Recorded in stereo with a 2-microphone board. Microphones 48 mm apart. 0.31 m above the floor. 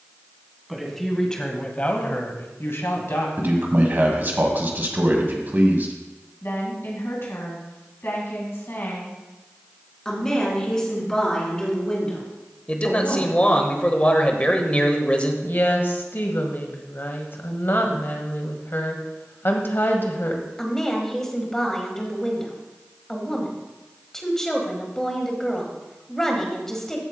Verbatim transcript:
But if you return without her, you shall die." The Duke might have his foxes destroyed if he pleased. Then, in her turn, Danken sang: A man hastened by under the window. It did not seem long before the water had very nearly risen. "Yes, Stiva may be right. I'm not madly with her. I'm tied to her." A man hastened by under the window. A woman, two children, a boy and a girl, running and gesticulating.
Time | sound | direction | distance
0.7 | a woman speaking | centre (ahead or behind) | 1.9 m
3.4 | a man speaking | 45° right (ahead or behind) | 1.6 m
6.4 | a woman speaking | 50° left (ahead or behind) | 2.5 m
10.1 | a woman speaking | 10° left (ahead or behind) | 3.5 m
12.7 | a man speaking | 25° left (ahead or behind) | 1.0 m
15.4 | a woman speaking | 50° left (ahead or behind) | 1.3 m
20.6 | a woman speaking | 10° left (ahead or behind) | 1.6 m